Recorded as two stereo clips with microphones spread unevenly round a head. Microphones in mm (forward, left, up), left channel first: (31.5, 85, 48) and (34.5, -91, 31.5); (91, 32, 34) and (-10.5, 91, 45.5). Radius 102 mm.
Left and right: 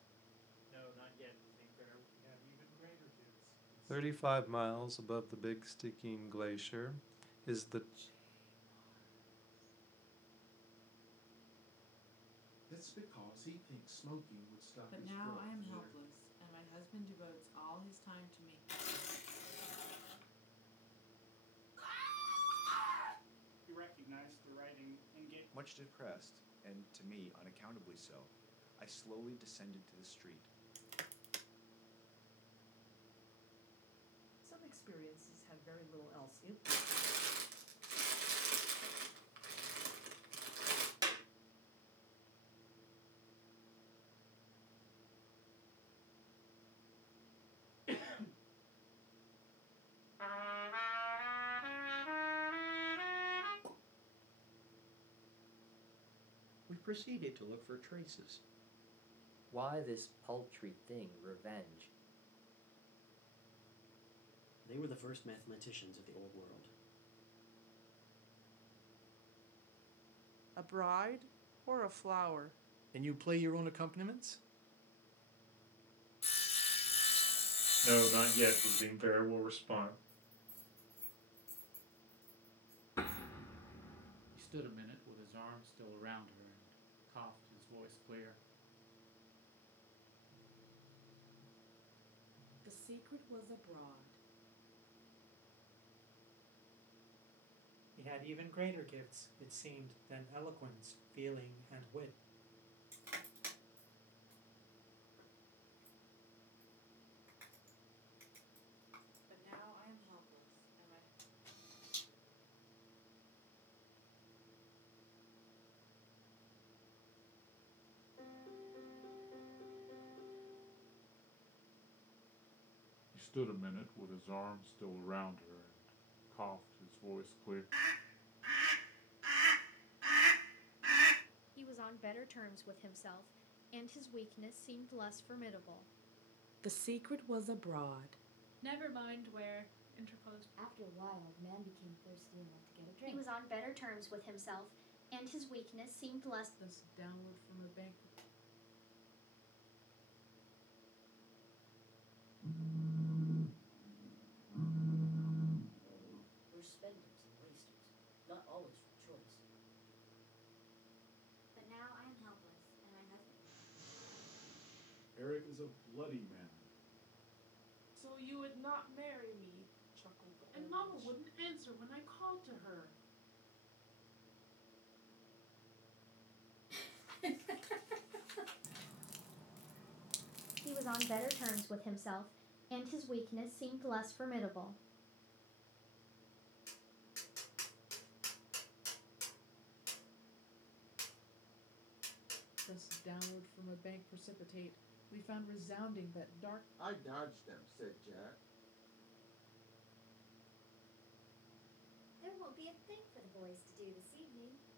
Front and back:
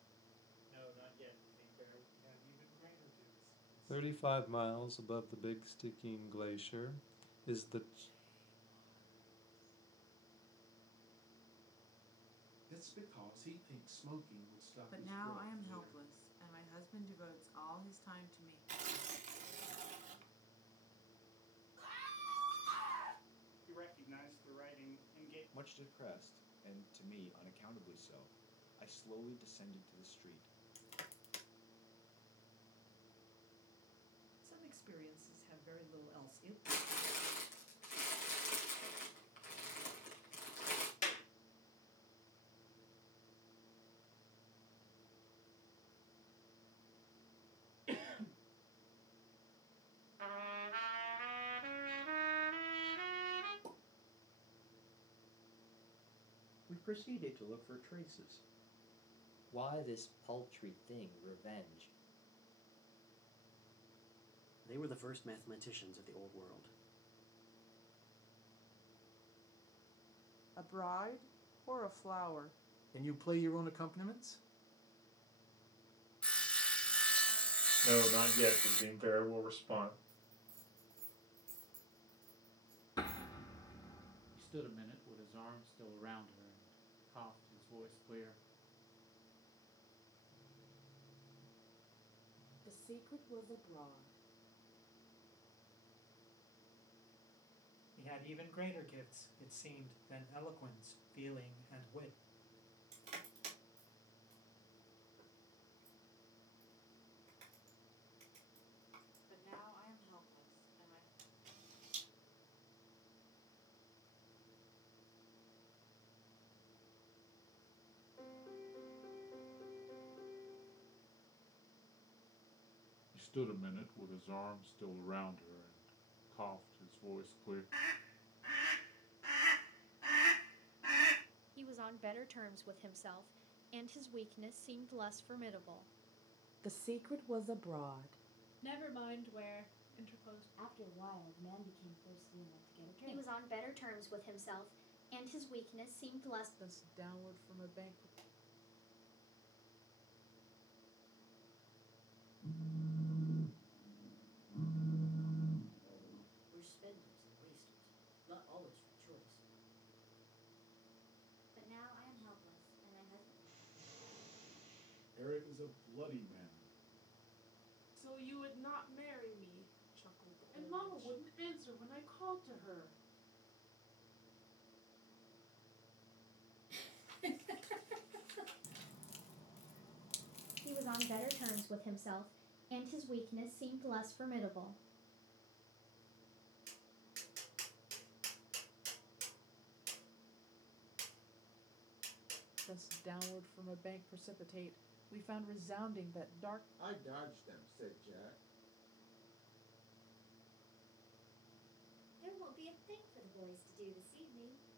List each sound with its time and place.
0.7 s a man speaking: straight behind, 4.5 m; by 2.0 s 170° right, 4.5 m
2.1 s a man speaking: 170° right, 5.5 m
3.9 s a man speaking: straight ahead, 0.9 m
7.9 s whispering: 155° right, 3.5 m
12.7 s a man speaking: 165° left, 1.4 m
14.9 s a woman speaking: 30° left, 2 m
18.7 s tearing paper: 145° left, 1.1 m
21.8 s a scream: 140° right, 3 m
23.7 s a man speaking: 40° right, 2 m
25.5 s a man speaking: straight ahead, 1.0 m
30.8 s crushing: 45° right, 1.0 m
34.4 s a man speaking: 170° left, 1.1 m
36.6 s crumpling: 60° right, 2.0 m
41.0 s a clap: 20° right, 1.7 m
47.9 s a cough: 165° left, 2.5 m
50.2 s a trumpet: 170° left, 1.3 m
53.6 s a pop: 170° right, 6 m
56.7 s a man speaking: 105° right, 1.2 m
59.5 s a man speaking: 10° right, 1.0 m
64.7 s a man speaking: 40° left, 1.0 m
70.6 s a woman speaking: 90° right, 0.5 m
72.9 s a man speaking: 80° right, 0.7 m
76.2 s sawing: 45° left, 0.7 m
77.8 s a man speaking: 145° right, 2 m
80.1 s a bell: straight behind, 5.5 m
83.0 s an explosion: 25° left, 1.1 m
84.3 s a man speaking: 125° right, 0.9 m
90.1 s a phone buzzing: 170° right, 4 m
92.6 s a woman speaking: 95° right, 2 m
98.0 s a man speaking: 45° right, 2.0 m
102.9 s crushing: 165° right, 3.5 m
109.3 s a woman speaking: 45° right, 3 m
111.2 s a camera shutter: 170° left, 5.5 m
118.2 s a piano: 30° left, 1.6 m
123.1 s a man speaking: 5° left, 0.8 m
127.7 s a scream: 110° right, 2.5 m
131.6 s a woman speaking: 135° left, 0.6 m
136.6 s a woman speaking: 135° right, 0.6 m
138.6 s a woman speaking: 65° right, 1.5 m
140.6 s a woman speaking: 55° right, 1.4 m
143.1 s a woman speaking: 5° right, 2.5 m
146.6 s a woman speaking: 85° left, 1.0 m
148.2 s a pop: 175° right, 2 m
152.4 s a phone buzzing: 5° left, 1.7 m
156.5 s a man speaking: 160° right, 5.5 m
161.6 s a woman speaking: 175° right, 4 m
163.4 s an explosion: 150° right, 5 m
165.2 s a man speaking: straight behind, 3.5 m
168.0 s a woman speaking: 20° right, 2.5 m
170.5 s a woman speaking: 115° right, 2.5 m
176.7 s a giggle: straight behind, 4 m
178.6 s dripping: straight ahead, 1.3 m
180.7 s a woman speaking: straight behind, 0.8 m
186.7 s tapping: 165° left, 4 m
192.7 s a woman speaking: 70° left, 0.8 m
196.8 s a woman speaking: 175° right, 4 m
202.2 s a woman speaking: 165° right, 4 m